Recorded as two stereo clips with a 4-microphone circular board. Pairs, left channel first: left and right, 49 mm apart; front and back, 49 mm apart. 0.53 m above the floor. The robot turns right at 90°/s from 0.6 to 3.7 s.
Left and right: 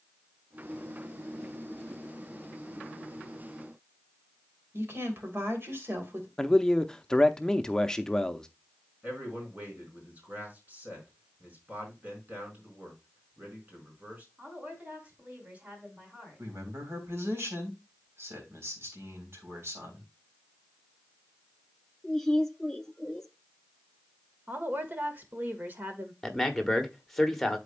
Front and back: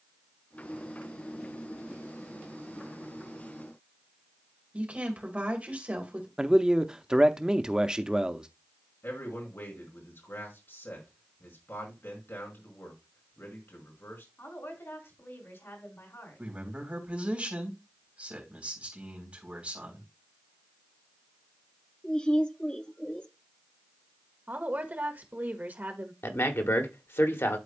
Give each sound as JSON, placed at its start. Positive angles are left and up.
{"t": 4.7, "sound": "a woman speaking", "azimuth_deg": -120, "distance_m": 2.5}
{"t": 6.4, "sound": "a man speaking", "azimuth_deg": 135, "distance_m": 0.6}
{"t": 9.0, "sound": "a man speaking", "azimuth_deg": -35, "distance_m": 4.5}
{"t": 14.4, "sound": "a woman speaking", "azimuth_deg": -30, "distance_m": 5.0}
{"t": 16.4, "sound": "a man speaking", "azimuth_deg": -115, "distance_m": 3.0}
{"t": 22.0, "sound": "a woman speaking", "azimuth_deg": 20, "distance_m": 0.7}
{"t": 24.5, "sound": "a woman speaking", "azimuth_deg": -135, "distance_m": 1.5}
{"t": 26.2, "sound": "a man speaking", "azimuth_deg": 5, "distance_m": 1.4}